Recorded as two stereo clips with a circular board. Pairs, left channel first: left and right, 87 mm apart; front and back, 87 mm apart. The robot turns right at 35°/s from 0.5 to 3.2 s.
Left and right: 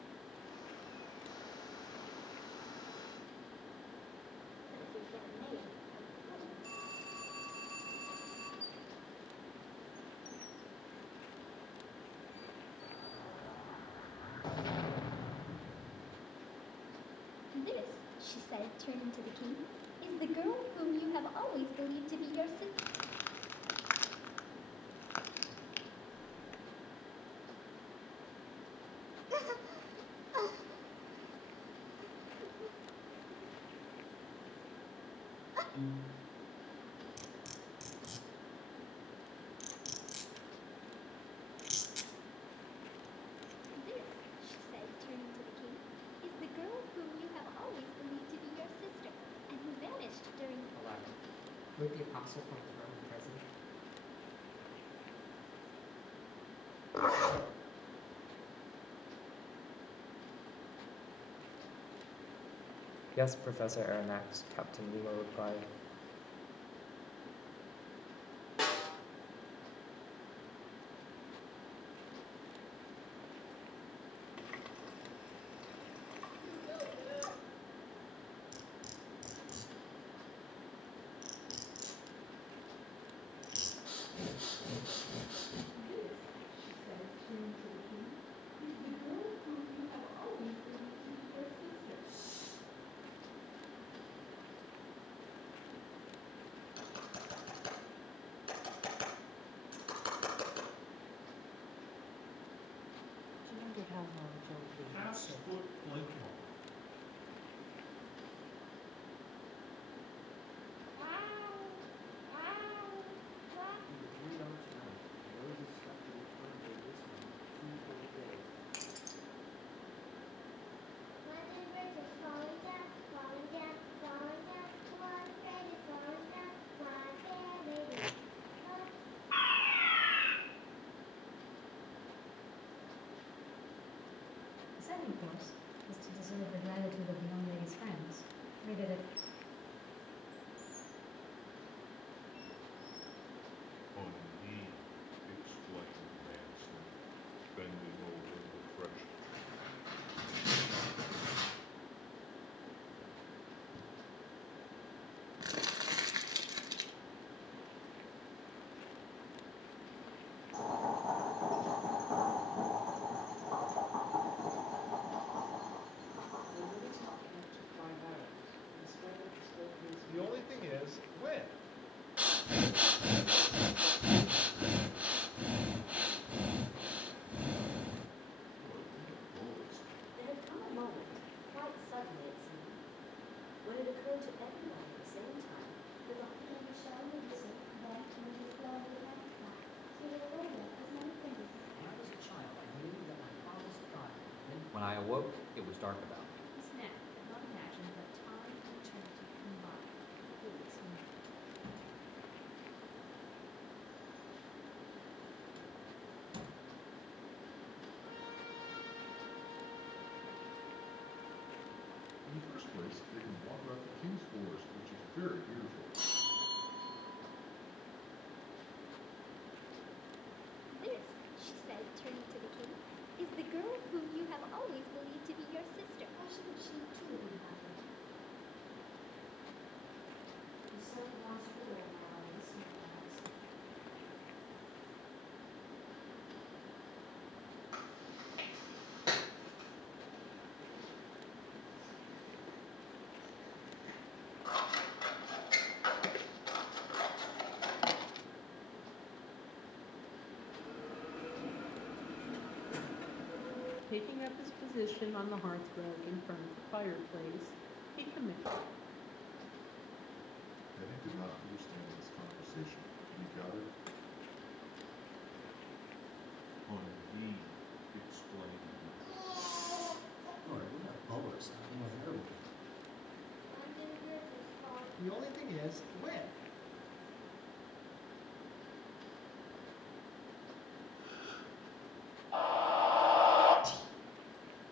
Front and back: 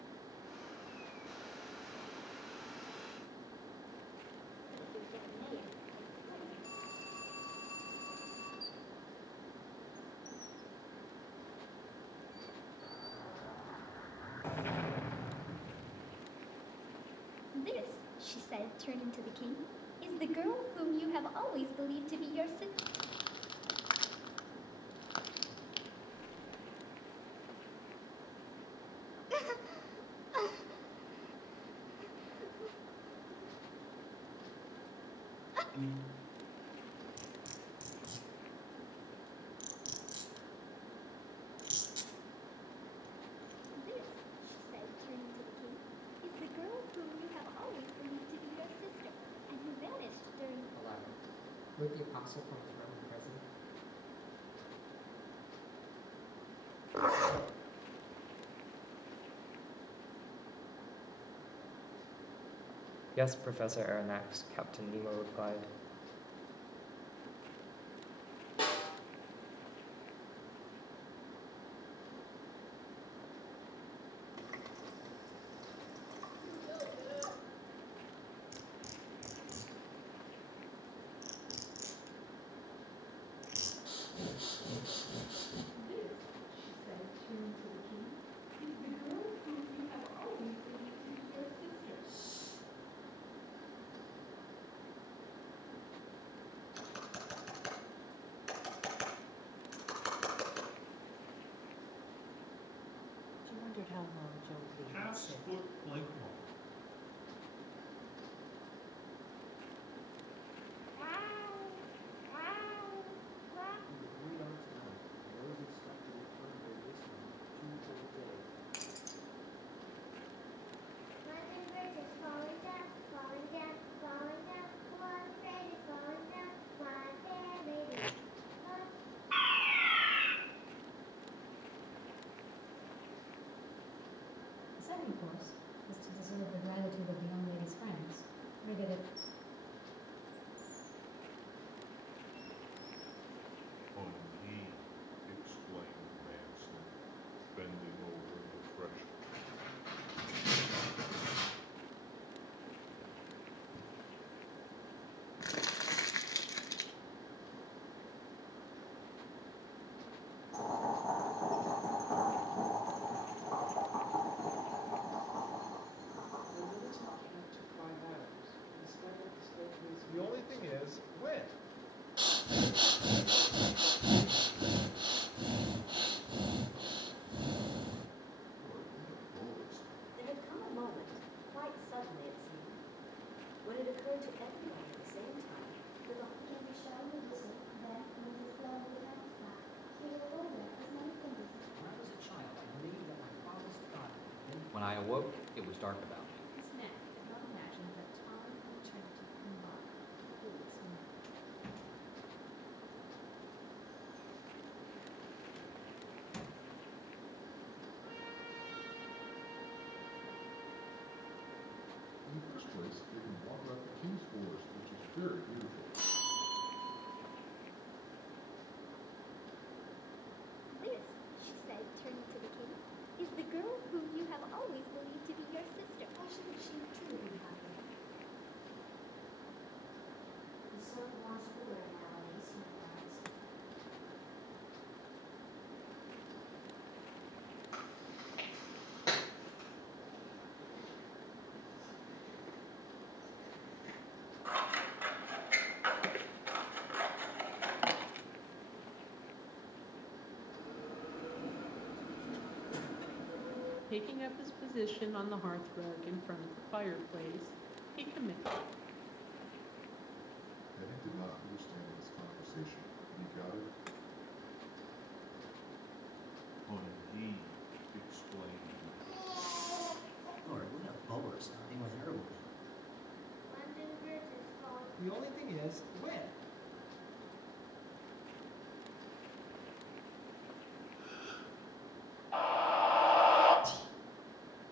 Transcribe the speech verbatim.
This, she said, turning to the king, is the girl whom you have always believed to be your sister. This, she said, turning to the king, is the girl whom you have always believed to be your sister, and who vanished during the war. Would it be possible for the Roman president? Yes, Professor Aronnax, Captain Nemo replied. This, she said, turning to the king, is the girl whom you have always believed to be your sister. She wondered how long Joe Lee would sit. Foot blanket. He would read on tonight. Rose is stuck to return day this summer, two whole days. London Bridge is falling down, falling down, falling down. Water Bridge is falling down, my fair lady. Oh. The second course was to deserve the gratitude of the young lady's friends. Whether it Honey, exclaimed Manston, bending over the fresh. They really talked up to five hours. In spite of the slow pace. The only thing is, when? There had come a moment, quite suddenly it seemed, when it occurred to everyone at the same time that the King of Shell would be safe then towards its lonely habitat, Curiolia, as many conditions. When I was a child, I believed that my father's sky had been. When I awoke, it was dark about me. This man had not imagined that time and eternity combined could hold so much. In the first place, they can walk about the King's Forest, which is very beautiful. This, she said, turning to the king, is the girl whom you have always believed to be your sister. Why shouldn't she too be happy? You said you wanted to learn while I listened, perhaps. Taking up his position on the hearthrug in front of the fireplace, he commenced. Eddie did not understand this conversation. You got it? Honey, exclaimed. Sorry, we're not poets. English Airways. London Bridge is falling. The only thing is, when?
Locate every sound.
4.7 s a woman speaking: 25° left, 4.5 m
6.6 s a phone ringing: 45° left, 3 m
8.6 s a squeak: 150° left, 1.4 m
12.8 s an explosion: 60° left, 0.6 m
17.5 s a woman speaking: 95° left, 1.5 m
22.8 s crumpling: 25° left, 0.5 m
29.3 s a gasp: 95° right, 0.7 m
35.7 s a piano: 85° left, 1.8 m
37.2 s cutlery clinking: straight behind, 1.2 m
43.8 s a woman speaking: 170° left, 1.4 m
50.8 s a man speaking: 15° left, 2.5 m
56.9 s a zipper: 130° left, 1.7 m
63.2 s a man speaking: 100° left, 1.0 m
68.6 s a snare drum: 5° right, 4.5 m
74.4 s a running tap: 160° right, 1.0 m
76.4 s a child speaking: 30° left, 3 m
78.5 s cutlery clinking: 120° right, 1.5 m
83.8 s breathing: 15° left, 3 m
85.7 s a woman speaking: 80° right, 3.5 m
92.0 s a hiss: 25° left, 3 m
96.8 s typing on a keyboard: 85° right, 4 m
103.5 s a woman speaking: 45° right, 1.0 m
104.9 s a man speaking: 80° right, 7 m
110.9 s a cat meowing: 60° right, 1.2 m
113.9 s a man speaking: 25° left, 2.5 m
118.7 s keys jangling: 50° right, 1.6 m
121.2 s singing: 60° right, 3 m
127.9 s tape being pulled: 35° right, 0.6 m
129.3 s a fire alarm: 90° left, 2.5 m
134.8 s a woman speaking: straight ahead, 4.5 m
139.2 s a squeak: 75° right, 4 m
143.9 s a man speaking: 145° left, 1.7 m
149.2 s tearing paper: 40° right, 7.5 m
153.8 s crumpling: 50° right, 0.7 m
160.5 s boiling: 50° right, 4.5 m
166.5 s a woman speaking: 25° right, 5 m
170.1 s a woman speaking: 15° right, 1.4 m
172.2 s breathing: 165° right, 0.7 m
178.6 s a man speaking: 40° right, 7.5 m
180.2 s a woman speaking: 40° right, 7 m
186.4 s a woman speaking: 40° right, 4.5 m
191.8 s a man speaking: 50° left, 2.5 m
194.7 s a man speaking: 55° right, 1.4 m
196.6 s a woman speaking: straight ahead, 3 m
201.2 s a rattle: 80° right, 0.7 m
208.0 s a trumpet: 55° right, 8 m
212.3 s a man speaking: 5° right, 4 m
215.9 s a bell: 70° right, 3 m
220.7 s a woman speaking: 15° right, 0.9 m
226.2 s a woman speaking: 85° right, 3 m
230.7 s a woman speaking: 55° right, 8 m
233.2 s chopping: 80° right, 0.6 m
237.7 s chewing: 45° right, 6 m
244.4 s scissors: 115° left, 0.5 m
250.4 s a bell: 25° left, 4 m
253.9 s a woman speaking: 75° left, 1.5 m
258.4 s knocking: 95° right, 0.8 m
260.8 s a man speaking: 35° left, 3.5 m
263.9 s chopping: 95° left, 1.4 m
266.7 s a man speaking: 45° right, 3 m
269.0 s a baby crying: 40° right, 7 m
270.4 s a man speaking: 75° right, 2.5 m
273.5 s singing: 95° right, 2.5 m
275.0 s a woman speaking: 50° left, 3 m
280.9 s a gasp: 80° right, 5 m
282.3 s a scream: 75° right, 8 m
283.6 s whispering: 60° left, 2.5 m